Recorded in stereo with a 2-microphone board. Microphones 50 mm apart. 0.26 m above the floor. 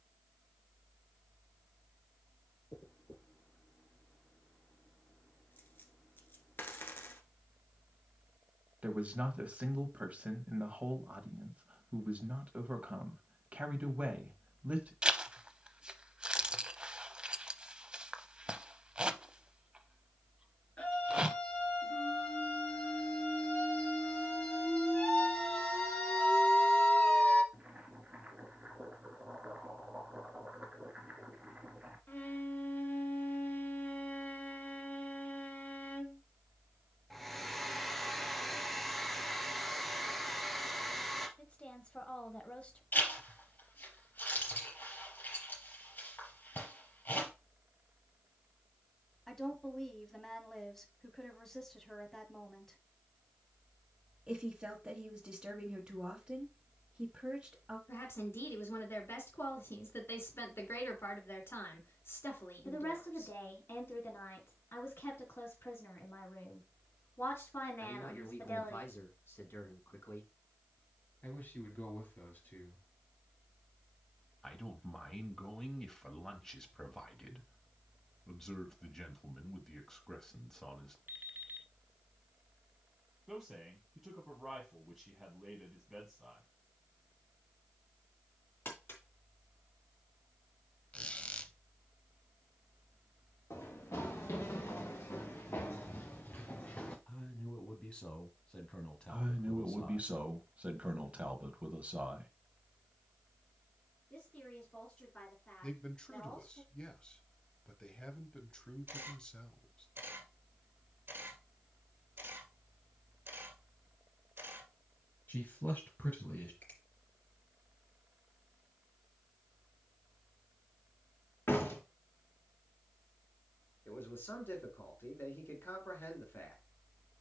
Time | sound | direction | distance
2.7 | a dropped coin | 50° left (ahead or behind) | 1.1 m
8.8 | a man speaking | 30° right (ahead or behind) | 1.4 m
15.0 | a zipper | 20° right (ahead or behind) | 0.5 m
20.8 | a scream | 30° left (ahead or behind) | 3 m
27.5 | boiling | 25° right (ahead or behind) | 2 m
32.1 | a violin | 45° left (ahead or behind) | 1.0 m
37.1 | a hair dryer | 5° left (ahead or behind) | 1.3 m
41.4 | a woman speaking | 25° left (ahead or behind) | 1.0 m
42.9 | a zipper | 45° left (ahead or behind) | 4 m
49.3 | a woman speaking | 10° left (ahead or behind) | 1.5 m
54.3 | a woman speaking | 25° right (ahead or behind) | 1.2 m
57.9 | a woman speaking | 65° left (ahead or behind) | 3 m
62.6 | a woman speaking | 60° left (ahead or behind) | 3 m
67.8 | a man speaking | 60° left (ahead or behind) | 2 m
71.2 | a man speaking | 45° left (ahead or behind) | 4 m
74.4 | a man speaking | 10° left (ahead or behind) | 1.1 m
81.1 | an alarm clock | 55° right (ahead or behind) | 1.5 m
83.3 | a man speaking | 5° right (ahead or behind) | 1.8 m
88.7 | crumpling | 60° left (ahead or behind) | 3 m
90.9 | a squeak | 30° left (ahead or behind) | 0.7 m
93.5 | running footsteps | 85° left | 3 m
97.1 | a man speaking | 25° left (ahead or behind) | 1.5 m
99.1 | a man speaking | 30° right (ahead or behind) | 1.4 m
104.1 | a woman speaking | 25° left (ahead or behind) | 3 m
105.6 | a man speaking | 20° left (ahead or behind) | 1.2 m
108.9 | a camera shutter | 55° right (ahead or behind) | 1.6 m
115.3 | a man speaking | 45° left (ahead or behind) | 4.5 m
116.6 | a finger snap | 40° left (ahead or behind) | 3.5 m
121.5 | a door slam | 65° left (ahead or behind) | 2.5 m
123.8 | a man speaking | 60° left (ahead or behind) | 3 m